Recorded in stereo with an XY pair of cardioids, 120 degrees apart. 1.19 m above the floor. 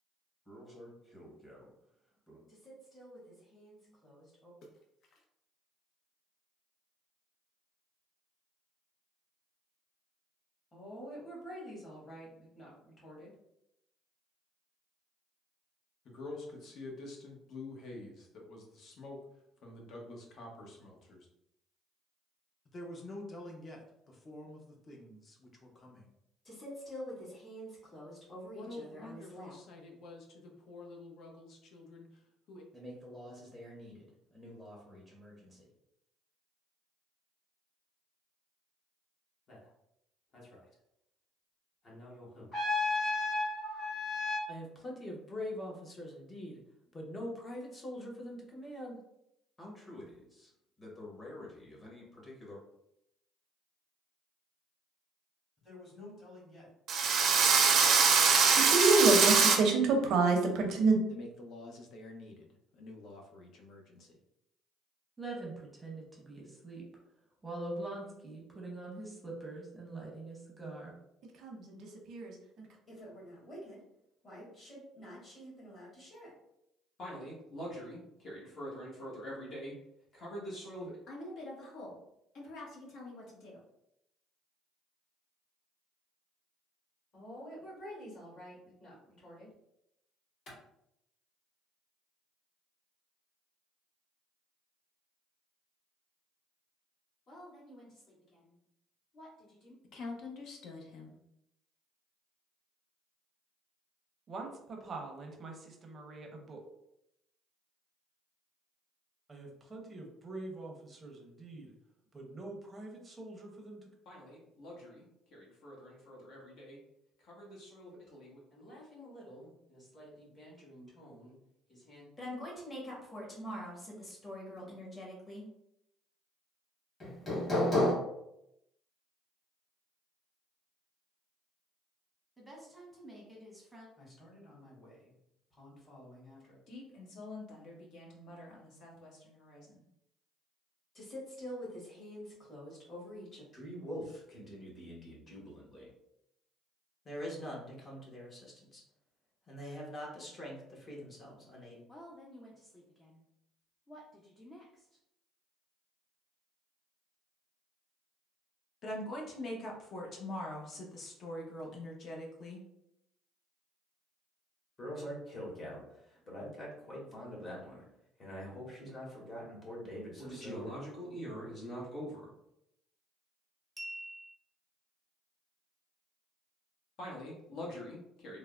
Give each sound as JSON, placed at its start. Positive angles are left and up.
{"t": 0.5, "sound": "a man speaking", "azimuth_deg": 15, "distance_m": 1.0}
{"t": 2.5, "sound": "a woman speaking", "azimuth_deg": 25, "distance_m": 1.3}
{"t": 4.6, "sound": "a splash", "azimuth_deg": 60, "distance_m": 0.6}
{"t": 10.7, "sound": "a woman speaking", "azimuth_deg": 25, "distance_m": 1.3}
{"t": 16.1, "sound": "a man speaking", "azimuth_deg": 55, "distance_m": 0.8}
{"t": 22.6, "sound": "a man speaking", "azimuth_deg": 30, "distance_m": 0.7}
{"t": 26.4, "sound": "a woman speaking", "azimuth_deg": 35, "distance_m": 2.0}
{"t": 28.5, "sound": "a woman speaking", "azimuth_deg": 60, "distance_m": 0.6}
{"t": 32.7, "sound": "a man speaking", "azimuth_deg": 5, "distance_m": 0.8}
{"t": 39.5, "sound": "a man speaking", "azimuth_deg": 50, "distance_m": 1.1}
{"t": 42.5, "sound": "a trumpet", "azimuth_deg": 35, "distance_m": 1.7}
{"t": 44.5, "sound": "a man speaking", "azimuth_deg": 30, "distance_m": 0.7}
{"t": 49.6, "sound": "a man speaking", "azimuth_deg": 25, "distance_m": 1.1}
{"t": 55.6, "sound": "a man speaking", "azimuth_deg": 35, "distance_m": 2.0}
{"t": 56.9, "sound": "a drill", "azimuth_deg": -55, "distance_m": 0.5}
{"t": 58.6, "sound": "a woman speaking", "azimuth_deg": -65, "distance_m": 0.6}
{"t": 61.1, "sound": "a man speaking", "azimuth_deg": 65, "distance_m": 0.6}
{"t": 65.2, "sound": "a woman speaking", "azimuth_deg": -15, "distance_m": 0.7}
{"t": 71.2, "sound": "a woman speaking", "azimuth_deg": -60, "distance_m": 0.6}
{"t": 72.9, "sound": "a woman speaking", "azimuth_deg": 30, "distance_m": 1.5}
{"t": 77.0, "sound": "a man speaking", "azimuth_deg": 50, "distance_m": 1.0}
{"t": 81.1, "sound": "a woman speaking", "azimuth_deg": 70, "distance_m": 1.1}
{"t": 87.1, "sound": "a woman speaking", "azimuth_deg": 45, "distance_m": 1.7}
{"t": 90.5, "sound": "a clap", "azimuth_deg": 60, "distance_m": 1.9}
{"t": 97.3, "sound": "a woman speaking", "azimuth_deg": 55, "distance_m": 1.6}
{"t": 99.8, "sound": "a woman speaking", "azimuth_deg": 65, "distance_m": 0.7}
{"t": 104.3, "sound": "a woman speaking", "azimuth_deg": -35, "distance_m": 0.6}
{"t": 109.3, "sound": "a man speaking", "azimuth_deg": -20, "distance_m": 0.6}
{"t": 114.0, "sound": "a man speaking", "azimuth_deg": 65, "distance_m": 1.1}
{"t": 118.5, "sound": "a woman speaking", "azimuth_deg": 25, "distance_m": 2.0}
{"t": 122.2, "sound": "a woman speaking", "azimuth_deg": 25, "distance_m": 1.1}
{"t": 127.0, "sound": "hammering", "azimuth_deg": 30, "distance_m": 1.7}
{"t": 132.4, "sound": "a woman speaking", "azimuth_deg": -10, "distance_m": 0.8}
{"t": 134.0, "sound": "a man speaking", "azimuth_deg": 30, "distance_m": 1.4}
{"t": 136.7, "sound": "a woman speaking", "azimuth_deg": 65, "distance_m": 1.1}
{"t": 140.9, "sound": "a woman speaking", "azimuth_deg": 35, "distance_m": 1.6}
{"t": 143.5, "sound": "a man speaking", "azimuth_deg": 40, "distance_m": 1.5}
{"t": 147.1, "sound": "a man speaking", "azimuth_deg": 35, "distance_m": 0.9}
{"t": 151.9, "sound": "a woman speaking", "azimuth_deg": 20, "distance_m": 0.5}
{"t": 158.8, "sound": "a woman speaking", "azimuth_deg": 45, "distance_m": 0.8}
{"t": 164.8, "sound": "a man speaking", "azimuth_deg": 35, "distance_m": 1.3}
{"t": 170.2, "sound": "a man speaking", "azimuth_deg": 50, "distance_m": 1.3}
{"t": 173.8, "sound": "a clink", "azimuth_deg": -5, "distance_m": 0.5}
{"t": 177.0, "sound": "a man speaking", "azimuth_deg": 70, "distance_m": 1.0}